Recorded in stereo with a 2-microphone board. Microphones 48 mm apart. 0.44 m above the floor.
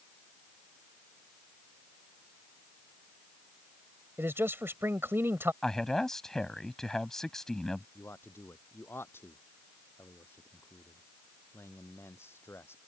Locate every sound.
4.2 s a man speaking: 55° right (ahead or behind)
5.6 s a man speaking: 10° left (ahead or behind)
8.0 s a man speaking: 55° left (ahead or behind)